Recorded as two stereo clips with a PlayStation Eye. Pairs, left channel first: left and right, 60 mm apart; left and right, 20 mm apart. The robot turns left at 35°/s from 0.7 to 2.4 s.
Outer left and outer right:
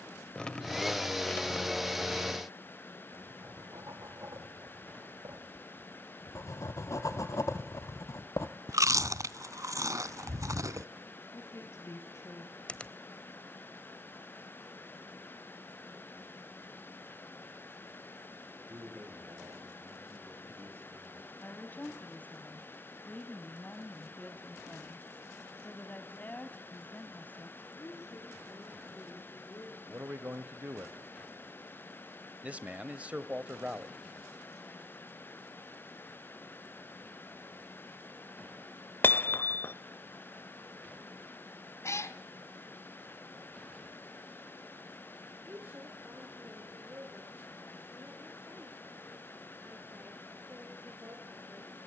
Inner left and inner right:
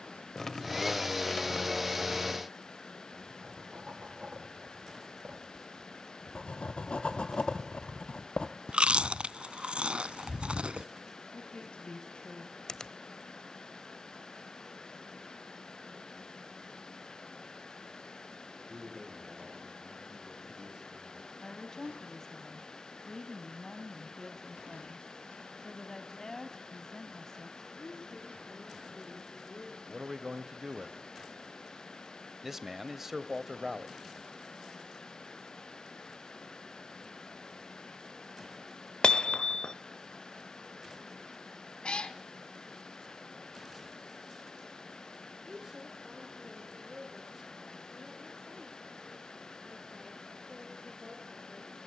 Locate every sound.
0.3 s dripping: 145° left, 1.4 m; by 1.9 s 105° left, 1.4 m
3.1 s writing: 85° right, 7 m
5.5 s writing: 70° left (ahead or behind), 1.7 m
8.7 s chewing: 70° right (ahead or behind), 0.7 m
11.3 s a woman speaking: 60° left (ahead or behind), 5.5 m
12.7 s a finger snap: 20° left (ahead or behind), 1.0 m
18.7 s a man speaking: 45° right (ahead or behind), 6 m
21.4 s a woman speaking: 30° left (ahead or behind), 2.5 m
27.8 s a woman speaking: 55° left (ahead or behind), 4.5 m
29.9 s a man speaking: 40° right (ahead or behind), 1.6 m
32.4 s a man speaking: 20° right (ahead or behind), 1.2 m
39.0 s hammering: 40° left (ahead or behind), 0.6 m
41.8 s a cat meowing: 55° left (ahead or behind), 1.3 m
45.5 s a woman speaking: 30° right (ahead or behind), 6 m